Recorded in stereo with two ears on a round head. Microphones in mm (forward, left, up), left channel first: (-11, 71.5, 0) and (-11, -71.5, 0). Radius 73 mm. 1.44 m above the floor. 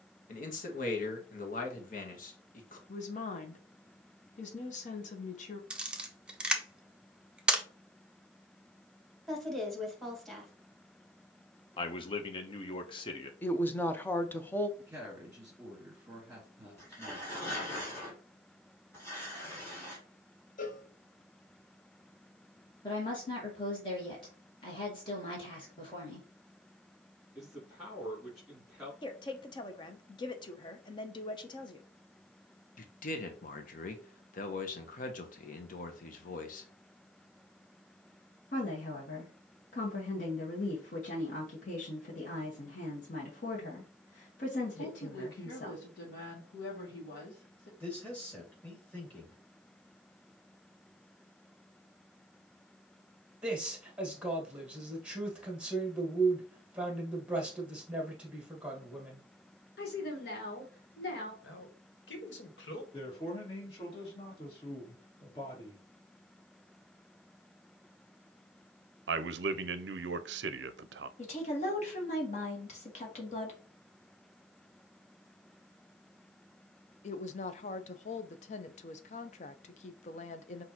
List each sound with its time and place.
0.3 s a man speaking: 55° left (ahead or behind), 1.1 m
2.9 s a woman speaking: 50° left (ahead or behind), 0.9 m
5.7 s a camera shutter: 5° right (ahead or behind), 0.7 m
9.3 s a woman speaking: centre (ahead or behind), 1.7 m
11.8 s a man speaking: 30° left (ahead or behind), 0.7 m
13.4 s a woman speaking: 15° left (ahead or behind), 0.6 m
14.8 s a woman speaking: 5° right (ahead or behind), 2.5 m
16.8 s tearing paper: 15° left (ahead or behind), 1.8 m
20.6 s a cowbell: 50° left (ahead or behind), 0.7 m
22.8 s a woman speaking: 30° left (ahead or behind), 1.7 m
27.4 s a man speaking: centre (ahead or behind), 2.5 m
29.0 s a woman speaking: 25° left (ahead or behind), 0.7 m
32.8 s a man speaking: 55° left (ahead or behind), 0.9 m
38.5 s a woman speaking: 50° left (ahead or behind), 1.3 m
44.8 s a woman speaking: 70° left (ahead or behind), 1.2 m
47.8 s a man speaking: 10° left (ahead or behind), 2.5 m
53.4 s a man speaking: 10° right (ahead or behind), 1.7 m
59.8 s a woman speaking: 65° left (ahead or behind), 1.6 m
61.4 s a man speaking: 80° left, 1.5 m
62.9 s a man speaking: 35° left (ahead or behind), 2 m
69.1 s a man speaking: 75° right (ahead or behind), 0.5 m
71.2 s a woman speaking: 45° left (ahead or behind), 1.6 m
77.0 s a woman speaking: 40° left (ahead or behind), 0.5 m